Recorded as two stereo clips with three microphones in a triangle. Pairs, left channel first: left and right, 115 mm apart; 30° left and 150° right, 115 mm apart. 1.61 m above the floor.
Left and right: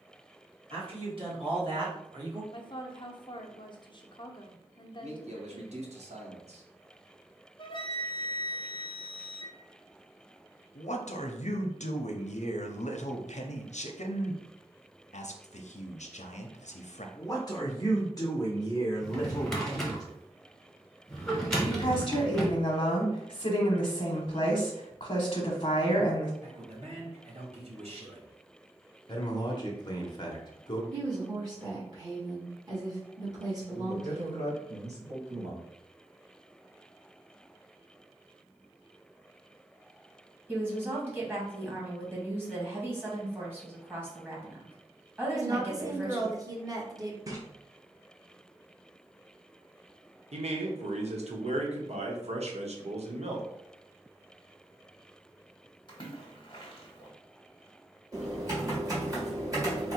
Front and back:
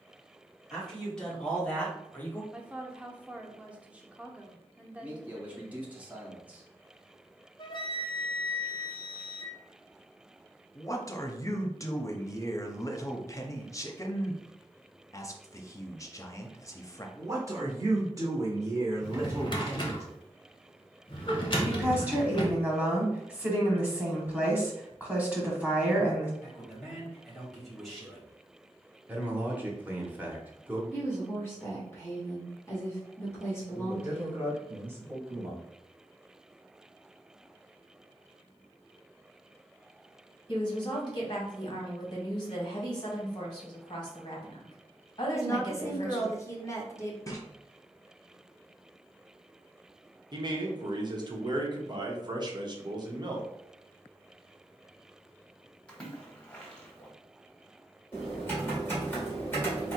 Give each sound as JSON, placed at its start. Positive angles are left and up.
{"t": 0.7, "sound": "a man speaking", "azimuth_deg": -55, "distance_m": 2.0}
{"t": 2.5, "sound": "a woman speaking", "azimuth_deg": 135, "distance_m": 0.7}
{"t": 5.0, "sound": "a man speaking", "azimuth_deg": -70, "distance_m": 1.0}
{"t": 7.6, "sound": "a flute", "azimuth_deg": 65, "distance_m": 0.7}
{"t": 10.8, "sound": "a man speaking", "azimuth_deg": 90, "distance_m": 0.6}
{"t": 17.2, "sound": "a man speaking", "azimuth_deg": 150, "distance_m": 0.7}
{"t": 19.0, "sound": "a drawer", "azimuth_deg": 5, "distance_m": 0.9}
{"t": 21.6, "sound": "a woman speaking", "azimuth_deg": 130, "distance_m": 1.0}
{"t": 26.4, "sound": "a man speaking", "azimuth_deg": -60, "distance_m": 2.0}
{"t": 29.1, "sound": "a man speaking", "azimuth_deg": 140, "distance_m": 0.8}
{"t": 30.9, "sound": "a woman speaking", "azimuth_deg": -40, "distance_m": 1.5}
{"t": 33.7, "sound": "a man speaking", "azimuth_deg": -80, "distance_m": 1.4}
{"t": 40.5, "sound": "a woman speaking", "azimuth_deg": -20, "distance_m": 1.5}
{"t": 45.3, "sound": "a woman speaking", "azimuth_deg": -35, "distance_m": 0.9}
{"t": 47.3, "sound": "a splash", "azimuth_deg": -30, "distance_m": 0.8}
{"t": 50.3, "sound": "a man speaking", "azimuth_deg": -100, "distance_m": 0.9}
{"t": 55.9, "sound": "a splash", "azimuth_deg": 110, "distance_m": 1.1}
{"t": 58.1, "sound": "typing on a keyboard", "azimuth_deg": -40, "distance_m": 2.0}